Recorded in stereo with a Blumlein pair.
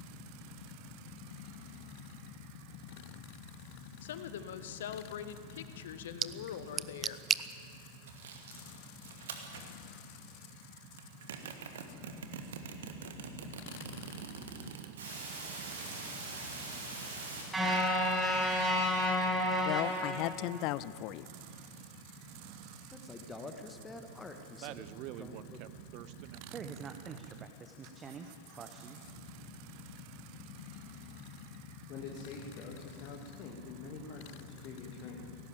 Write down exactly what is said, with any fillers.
Some of the most celebrated pictures in the world are there. Well, I have ten thousand for you. That's idolatrous bad art. That is really what kept Thurston out. Harry has not finished her breakfast, Miss Channing. Caution. When did state drugs is now extinct in many parts of the previous reign.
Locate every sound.
4.0 s a woman speaking: 55° left, 1.2 m
6.2 s a splash: 25° right, 0.5 m
8.1 s sawing: 60° right, 2.5 m
11.0 s a zipper: 60° right, 1.7 m
15.0 s a hiss: 65° right, 10 m
17.5 s a car horn: 10° right, 4 m
19.6 s a woman speaking: 40° left, 0.5 m
22.9 s a man speaking: 15° left, 1.5 m
24.6 s a man speaking: 40° right, 0.7 m
26.5 s a man speaking: 20° right, 1.1 m
31.9 s a man speaking: 40° left, 2 m